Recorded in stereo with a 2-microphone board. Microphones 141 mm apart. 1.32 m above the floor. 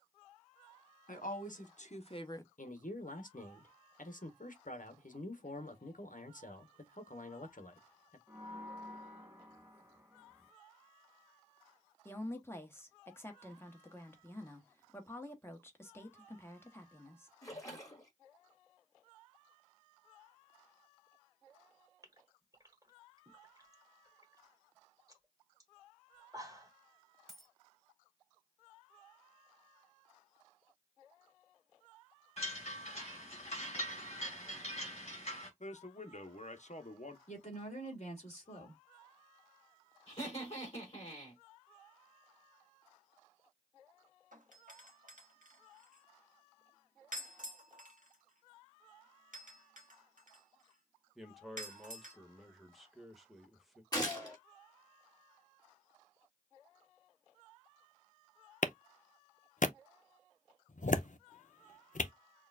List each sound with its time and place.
1.1 s a woman speaking: 75° left (ahead or behind), 1.8 m; by 2.5 s 15° left (ahead or behind), 0.7 m
2.6 s a man speaking: 70° left (ahead or behind), 1.1 m
8.3 s a bell: 15° right (ahead or behind), 1.1 m
12.1 s a woman speaking: 15° left (ahead or behind), 1.2 m
17.4 s a splash: 25° left (ahead or behind), 1.9 m
22.0 s a gasp: 25° right (ahead or behind), 1.4 m
27.3 s a dropped coin: 5° left (ahead or behind), 1.2 m
32.4 s a chime: 50° left (ahead or behind), 3.5 m
35.6 s a man speaking: 55° left (ahead or behind), 1.0 m
37.3 s a woman speaking: 50° left (ahead or behind), 2.5 m
40.1 s laughter: 45° left (ahead or behind), 3 m
44.3 s a doorbell: 70° right (ahead or behind), 1.2 m
51.1 s a man speaking: centre (ahead or behind), 1.3 m
53.9 s a gunshot: 30° left (ahead or behind), 2.5 m
58.6 s a clap: 65° left (ahead or behind), 0.6 m